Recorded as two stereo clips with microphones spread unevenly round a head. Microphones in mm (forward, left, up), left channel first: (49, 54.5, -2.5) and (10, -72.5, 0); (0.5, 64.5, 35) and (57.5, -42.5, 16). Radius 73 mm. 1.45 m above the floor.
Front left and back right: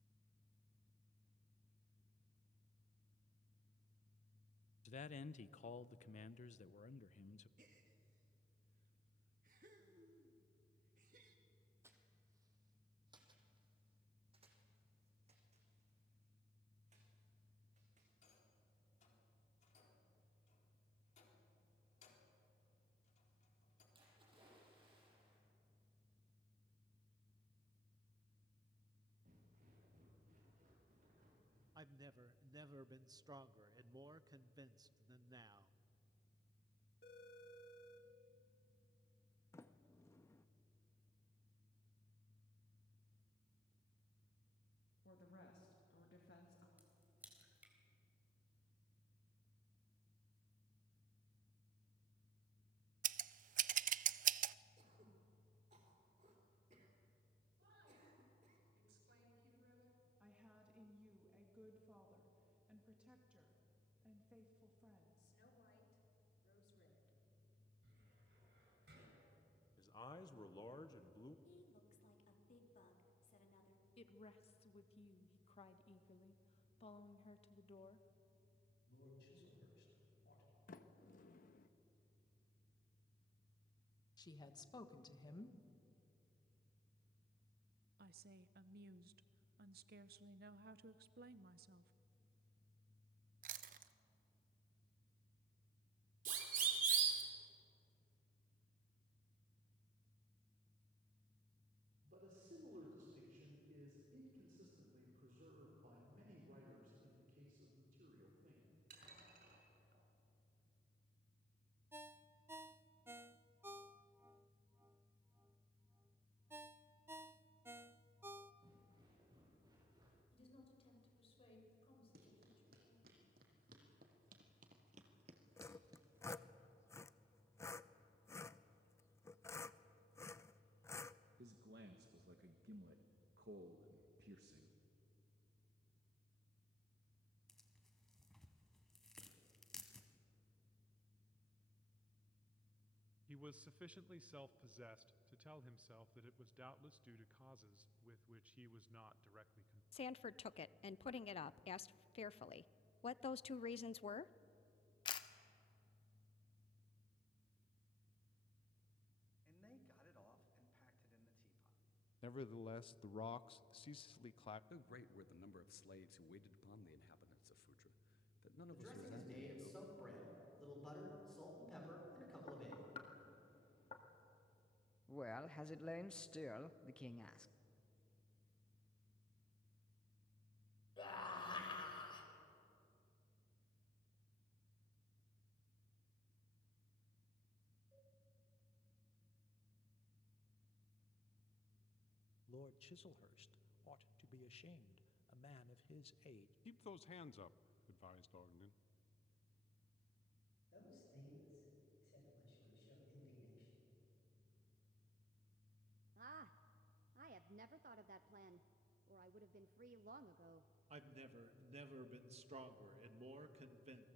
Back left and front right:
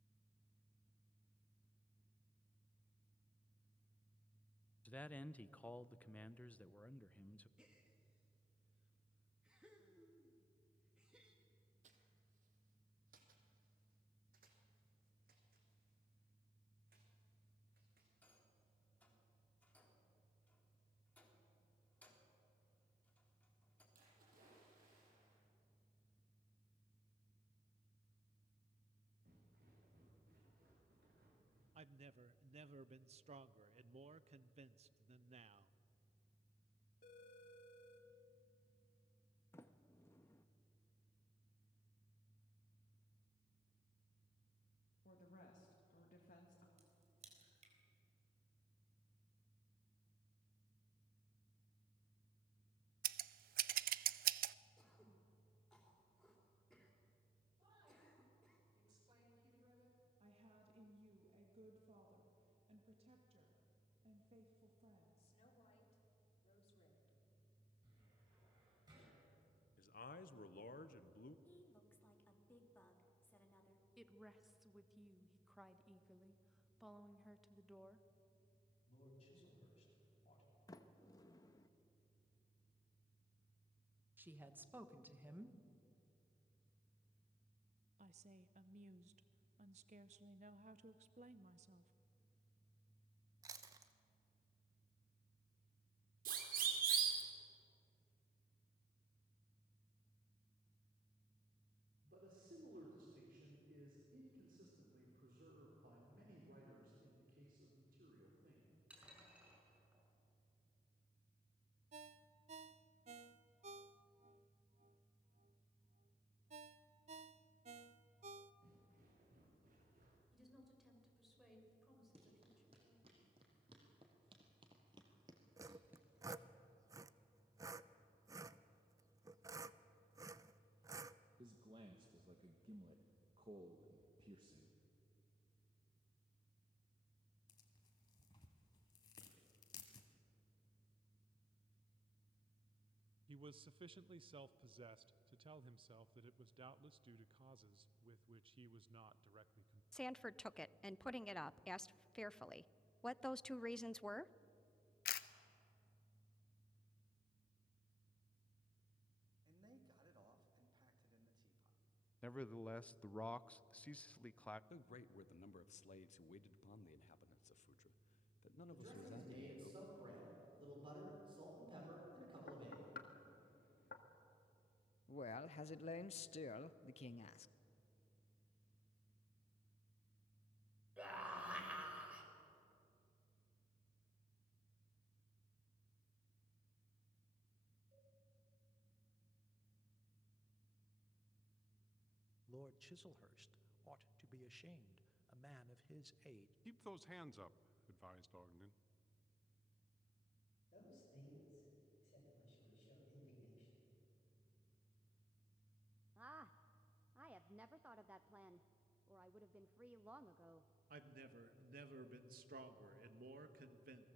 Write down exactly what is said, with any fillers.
To that end, he called the commanders that were under him to I've never, never been stronger and more convinced than now. For the rest, our defense of good father, and protector, and faithful friends. Snow White, Rose Red. His eyes were large and blue. He looks like a big bug, said another. It rests with you, he cried eagerly, following her to the door. Lord Chiselhurst, what? She had spoken to him. I say, amused, and scarcely know how to explain myself. But a similar distinction is inconsistently preserved by many writers in the case of material things. His glance was like a gimlet, cold and piercing. He was sufficiently self-possessed to tell himself that it was doubtless due to causes with which he was not directly concerned. Sandford took it, and putting it up, asked fearfully what those two reasons were. And they got it off and packed it in the teapot. Nevertheless, the rocks ceaselessly clacked. So great were the number of slaves who waited upon the inhabitants of Phutra that none of us was that made of soaked bread, little butter, salt and pepper, and a couple of eggs. Well, has it lain still? The king asked. Ah! Lord Chiselhurst ought to be ashamed, a man of his age. Keep those hands up, advised Ogden. Those things, said Elisha to show indignation. Ah, I have never thought of that plan, or I would have been free long ago. I've never, never been stronger and more convinced.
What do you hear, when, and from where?
4.8 s a man speaking: 45° left, 0.7 m
7.6 s a gasp: 150° right, 2 m
11.8 s footsteps: 40° right, 2.5 m; by 18.1 s 75° right, 6 m
18.2 s a rattle: 40° left, 4 m
23.9 s a splash: 55° right, 8.5 m
29.2 s footsteps: 80° right, 7.5 m
31.8 s a man speaking: 45° right, 0.8 m
37.0 s a phone ringing: 105° left, 3 m
39.5 s a sliding door: 120° left, 0.8 m
45.0 s a woman speaking: 100° left, 2.5 m
46.8 s a crack: 30° right, 4 m
53.0 s scissors: 80° right, 0.5 m
54.8 s throat clearing: 155° right, 3.5 m
57.6 s a woman speaking: 125° right, 8.5 m
60.2 s a woman speaking: 25° right, 2.5 m
65.2 s a woman speaking: 80° left, 5.5 m
67.8 s a cupboard door: 125° right, 9.5 m
69.8 s a man speaking: 140° left, 1.0 m
71.5 s a woman speaking: 40° left, 3.5 m
74.0 s a woman speaking: 25° left, 1.4 m
78.9 s a man speaking: 80° left, 9.5 m
80.7 s a sliding door: 65° left, 1.1 m
84.2 s a woman speaking: 10° left, 1.6 m
88.0 s a woman speaking: 110° right, 0.7 m
93.4 s chewing: 135° right, 0.8 m
96.2 s a siren: 85° right, 3.5 m
102.0 s a man speaking: 85° right, 4 m
108.9 s dishes clattering: 145° right, 5.5 m
111.9 s a ringtone: 40° right, 0.7 m
118.6 s footsteps: 50° right, 9 m; by 120.2 s 45° right, 9 m
120.3 s a woman speaking: 25° left, 6.5 m
122.2 s running footsteps: 115° right, 6 m; by 126.4 s 175° left, 1.5 m
125.6 s sawing: 5° left, 0.7 m
131.4 s a man speaking: 120° right, 1.4 m
137.5 s tearing paper: 160° left, 1.8 m
143.3 s a man speaking: 25° right, 0.5 m
149.9 s a woman speaking: 30° left, 0.5 m
155.1 s a camera shutter: 135° left, 0.6 m
159.4 s a man speaking: 5° right, 2.5 m
162.2 s a man speaking: 35° left, 0.5 m
164.7 s a man speaking: 90° left, 0.9 m
168.7 s a man speaking: 15° right, 5.5 m
172.5 s knocking: 130° left, 1.8 m
175.1 s a man speaking: 155° left, 0.6 m
181.0 s a scream: 20° left, 6 m
187.9 s a cowbell: 25° right, 8.5 m
192.5 s a man speaking: 30° left, 0.8 m
196.7 s a man speaking: 25° left, 0.5 m
200.7 s a man speaking: 85° left, 7 m
206.2 s a woman speaking: 135° right, 0.5 m
210.9 s a man speaking: 65° right, 1.6 m